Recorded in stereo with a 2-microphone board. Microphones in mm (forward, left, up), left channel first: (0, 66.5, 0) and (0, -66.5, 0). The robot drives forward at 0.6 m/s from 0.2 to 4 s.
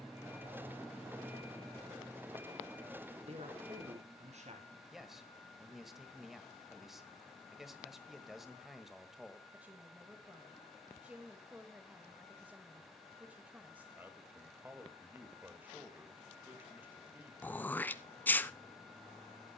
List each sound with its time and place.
3.3 s a man speaking: 55° right (ahead or behind), 3 m; by 4.7 s 60° right (ahead or behind), 3 m
4.9 s a man speaking: centre (ahead or behind), 1.4 m
9.5 s a woman speaking: 10° right (ahead or behind), 1.4 m
14.0 s a man speaking: 15° right (ahead or behind), 1.5 m
17.4 s throat clearing: 15° left (ahead or behind), 0.6 m